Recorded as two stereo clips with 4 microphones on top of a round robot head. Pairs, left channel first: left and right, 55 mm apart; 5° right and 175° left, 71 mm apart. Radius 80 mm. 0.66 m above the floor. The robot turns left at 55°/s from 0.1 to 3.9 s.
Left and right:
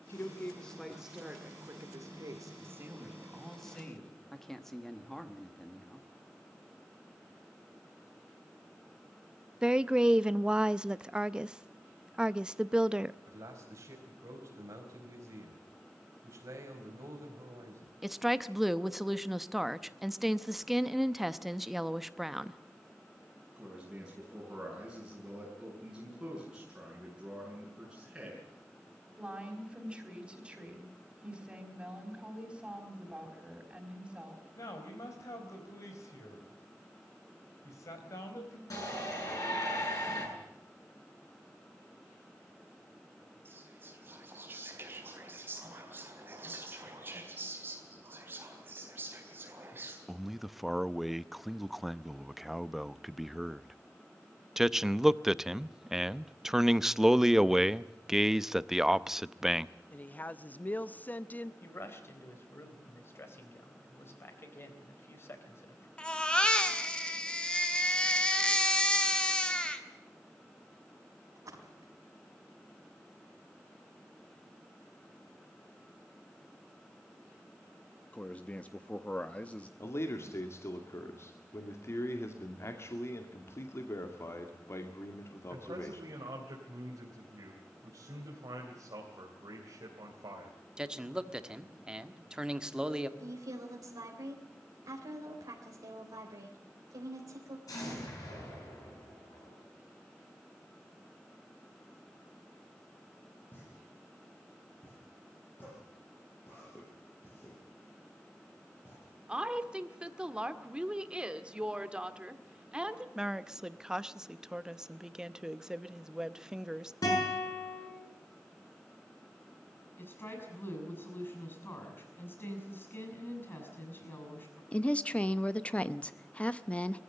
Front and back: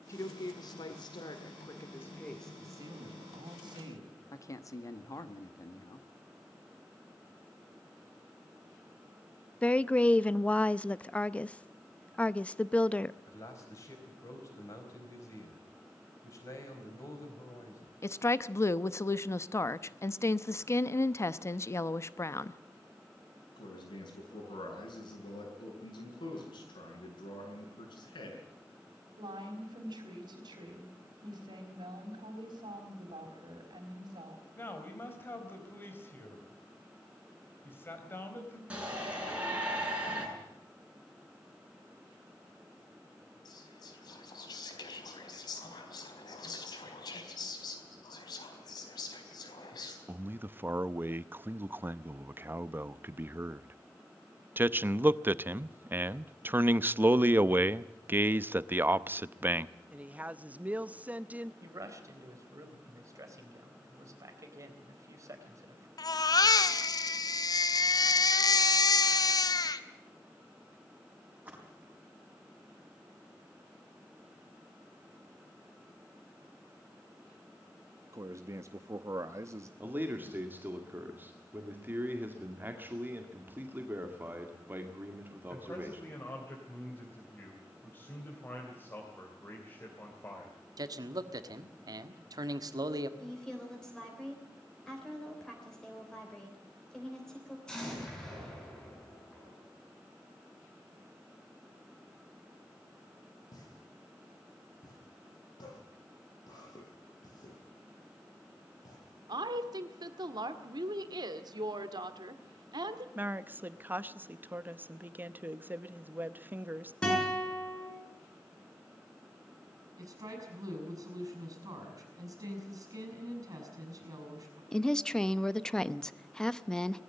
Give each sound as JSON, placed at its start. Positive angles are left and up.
{"t": 0.1, "sound": "a woman speaking", "azimuth_deg": 45, "distance_m": 2.0}
{"t": 2.6, "sound": "a man speaking", "azimuth_deg": -135, "distance_m": 4.0}
{"t": 4.3, "sound": "a man speaking", "azimuth_deg": 10, "distance_m": 1.4}
{"t": 9.6, "sound": "a woman speaking", "azimuth_deg": -40, "distance_m": 0.5}
{"t": 13.3, "sound": "a man speaking", "azimuth_deg": -50, "distance_m": 4.5}
{"t": 18.0, "sound": "a woman speaking", "azimuth_deg": -5, "distance_m": 0.8}
{"t": 23.6, "sound": "a man speaking", "azimuth_deg": -10, "distance_m": 7.5}
{"t": 29.2, "sound": "a woman speaking", "azimuth_deg": -160, "distance_m": 3.5}
{"t": 34.5, "sound": "a man speaking", "azimuth_deg": 55, "distance_m": 4.5}
{"t": 38.7, "sound": "a shout", "azimuth_deg": 105, "distance_m": 9.0}
{"t": 43.5, "sound": "whispering", "azimuth_deg": -35, "distance_m": 4.0}
{"t": 50.1, "sound": "a man speaking", "azimuth_deg": -175, "distance_m": 0.5}
{"t": 54.6, "sound": "a man speaking", "azimuth_deg": -165, "distance_m": 0.6}
{"t": 59.9, "sound": "a woman speaking", "azimuth_deg": 125, "distance_m": 0.7}
{"t": 61.6, "sound": "a man speaking", "azimuth_deg": 135, "distance_m": 3.5}
{"t": 66.0, "sound": "a baby crying", "azimuth_deg": 15, "distance_m": 1.6}
{"t": 71.3, "sound": "a splash", "azimuth_deg": -110, "distance_m": 4.5}
{"t": 78.1, "sound": "a man speaking", "azimuth_deg": 150, "distance_m": 0.9}
{"t": 79.8, "sound": "a man speaking", "azimuth_deg": 120, "distance_m": 2.0}
{"t": 85.5, "sound": "a man speaking", "azimuth_deg": -70, "distance_m": 3.0}
{"t": 90.8, "sound": "a man speaking", "azimuth_deg": -165, "distance_m": 1.5}
{"t": 93.2, "sound": "a woman speaking", "azimuth_deg": -85, "distance_m": 4.0}
{"t": 97.7, "sound": "an explosion", "azimuth_deg": 75, "distance_m": 8.5}
{"t": 103.5, "sound": "a pop", "azimuth_deg": 30, "distance_m": 10.0}
{"t": 109.3, "sound": "a woman speaking", "azimuth_deg": -160, "distance_m": 1.7}
{"t": 113.2, "sound": "a woman speaking", "azimuth_deg": -160, "distance_m": 0.9}
{"t": 117.0, "sound": "a guitar", "azimuth_deg": 75, "distance_m": 7.5}
{"t": 120.0, "sound": "a woman speaking", "azimuth_deg": 140, "distance_m": 7.0}
{"t": 124.7, "sound": "a woman speaking", "azimuth_deg": 65, "distance_m": 0.8}